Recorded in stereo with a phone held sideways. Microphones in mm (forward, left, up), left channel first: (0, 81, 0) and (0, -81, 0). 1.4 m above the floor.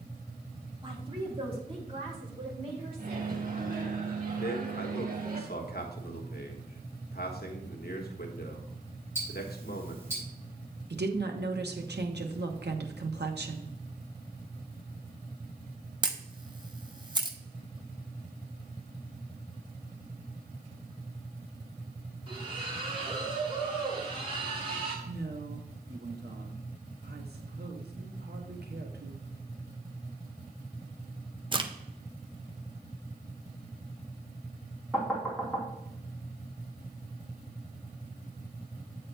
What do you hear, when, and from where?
0.8 s a woman speaking: 30° right (ahead or behind), 2 m; by 4.0 s 35° right (ahead or behind), 5.5 m
3.0 s a microwave: 55° right (ahead or behind), 1.3 m
4.4 s a man speaking: 70° left (ahead or behind), 1.2 m
9.2 s ticking: 15° right (ahead or behind), 3.5 m
10.9 s a woman speaking: 85° right, 1.1 m
16.0 s a camera shutter: 25° right (ahead or behind), 0.8 m
22.3 s a splash: 35° right (ahead or behind), 2.5 m
25.1 s a man speaking: 75° right (ahead or behind), 0.9 m
31.5 s a crack: 30° right (ahead or behind), 0.6 m
34.9 s knocking: 5° right (ahead or behind), 2 m